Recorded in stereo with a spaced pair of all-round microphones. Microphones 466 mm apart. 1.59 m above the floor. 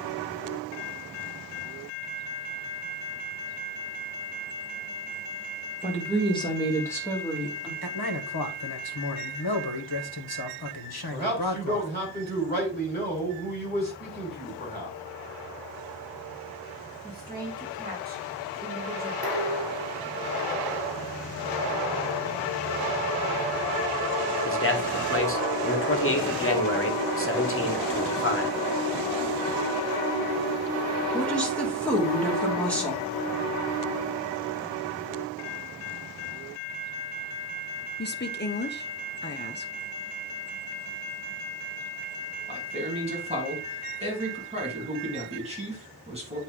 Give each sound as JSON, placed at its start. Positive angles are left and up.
{"t": 5.8, "sound": "a woman speaking", "side_deg": 15, "distance_m": 1.9}
{"t": 7.8, "sound": "a man speaking", "side_deg": 50, "distance_m": 1.2}
{"t": 11.1, "sound": "a man speaking", "side_deg": 20, "distance_m": 6.0}
{"t": 17.0, "sound": "a woman speaking", "side_deg": -10, "distance_m": 3.0}
{"t": 19.2, "sound": "dishes clattering", "side_deg": 5, "distance_m": 3.0}
{"t": 24.4, "sound": "a man speaking", "side_deg": 25, "distance_m": 1.5}
{"t": 31.1, "sound": "a woman speaking", "side_deg": 0, "distance_m": 2.0}
{"t": 38.0, "sound": "a woman speaking", "side_deg": 20, "distance_m": 0.8}
{"t": 42.5, "sound": "a man speaking", "side_deg": -15, "distance_m": 3.0}